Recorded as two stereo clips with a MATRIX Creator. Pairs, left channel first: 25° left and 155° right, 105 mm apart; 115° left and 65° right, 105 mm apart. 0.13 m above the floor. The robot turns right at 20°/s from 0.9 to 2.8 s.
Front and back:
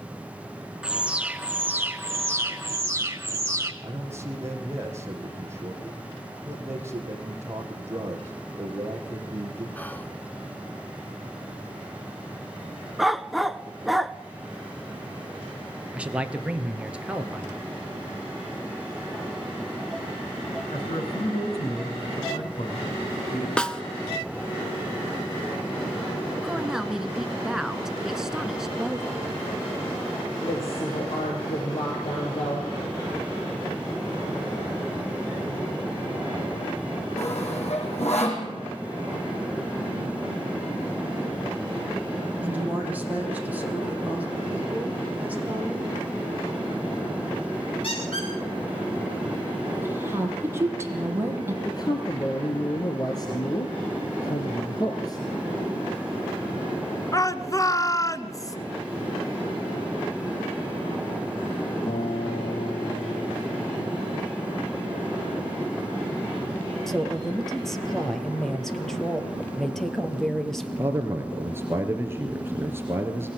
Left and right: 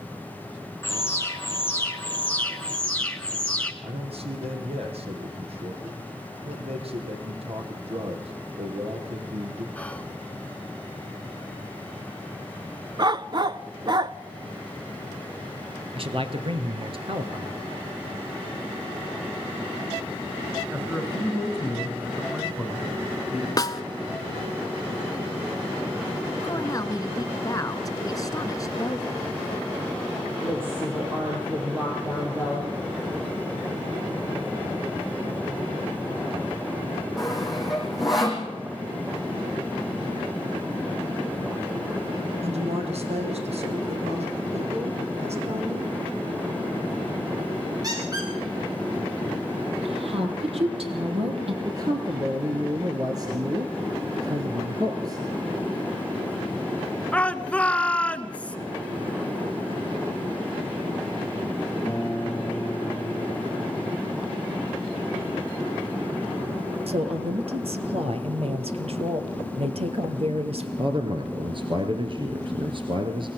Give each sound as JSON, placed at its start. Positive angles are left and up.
{"t": 0.8, "sound": "an alarm", "azimuth_deg": 135, "distance_m": 2.0}
{"t": 3.8, "sound": "a man speaking", "azimuth_deg": -90, "distance_m": 4.5}
{"t": 9.8, "sound": "whispering", "azimuth_deg": 60, "distance_m": 1.4}
{"t": 13.0, "sound": "a dog barking", "azimuth_deg": -70, "distance_m": 0.5}
{"t": 15.9, "sound": "a man speaking", "azimuth_deg": -80, "distance_m": 2.5}
{"t": 20.7, "sound": "a man speaking", "azimuth_deg": 15, "distance_m": 9.5}
{"t": 23.6, "sound": "a snare drum", "azimuth_deg": 100, "distance_m": 1.2}
{"t": 26.4, "sound": "a woman speaking", "azimuth_deg": 120, "distance_m": 1.6}
{"t": 30.4, "sound": "a woman speaking", "azimuth_deg": 0, "distance_m": 5.0}
{"t": 37.2, "sound": "sawing", "azimuth_deg": 20, "distance_m": 6.0}
{"t": 42.4, "sound": "a woman speaking", "azimuth_deg": -80, "distance_m": 6.0}
{"t": 47.8, "sound": "a squeak", "azimuth_deg": -15, "distance_m": 8.5}
{"t": 49.8, "sound": "a woman speaking", "azimuth_deg": -90, "distance_m": 5.0}
{"t": 51.6, "sound": "a man speaking", "azimuth_deg": -20, "distance_m": 2.0}
{"t": 57.1, "sound": "a shout", "azimuth_deg": 45, "distance_m": 1.2}
{"t": 61.9, "sound": "a guitar", "azimuth_deg": 40, "distance_m": 1.8}
{"t": 66.9, "sound": "a woman speaking", "azimuth_deg": -65, "distance_m": 2.5}
{"t": 70.8, "sound": "a man speaking", "azimuth_deg": -95, "distance_m": 2.0}